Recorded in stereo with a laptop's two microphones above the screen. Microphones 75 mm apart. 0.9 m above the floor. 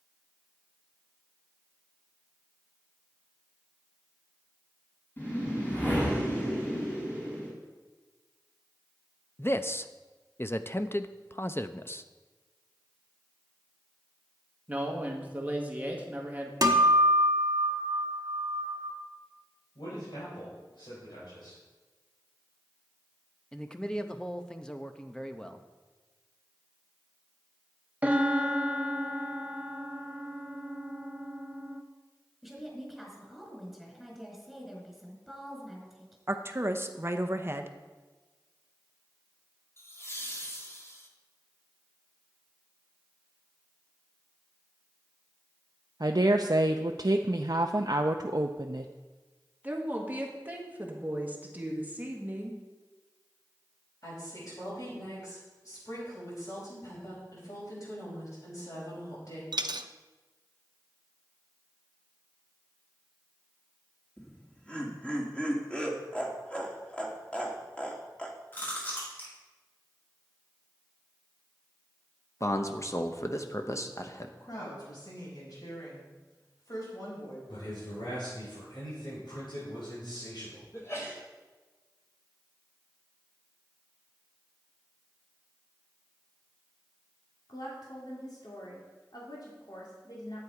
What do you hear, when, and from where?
5.2 s a whoosh: 30° left (ahead or behind), 5 m
9.4 s a man speaking: 30° left (ahead or behind), 0.6 m
14.7 s a man speaking: 20° right (ahead or behind), 1.4 m
16.6 s a guitar: 55° right (ahead or behind), 1.1 m
19.8 s a man speaking: 75° left (ahead or behind), 5 m
23.5 s a man speaking: 10° left (ahead or behind), 0.6 m
28.0 s a piano: 20° right (ahead or behind), 0.7 m
32.4 s a woman speaking: centre (ahead or behind), 4 m
36.3 s a woman speaking: 35° right (ahead or behind), 0.8 m
39.8 s laughter: 35° left (ahead or behind), 2 m
46.0 s a woman speaking: 60° right (ahead or behind), 0.5 m
49.6 s a woman speaking: 25° right (ahead or behind), 1.5 m
54.0 s a woman speaking: 50° left (ahead or behind), 5 m
59.5 s a dropped coin: 70° right (ahead or behind), 0.6 m
64.2 s laughter: 15° left (ahead or behind), 2.5 m
68.5 s chewing: 25° left (ahead or behind), 3.5 m
72.4 s a man speaking: 40° left (ahead or behind), 0.9 m
74.4 s a woman speaking: 55° left (ahead or behind), 5 m
77.5 s a man speaking: 85° left, 4.5 m
80.7 s a sneeze: 40° left (ahead or behind), 5 m
87.5 s a woman speaking: 60° left (ahead or behind), 2.5 m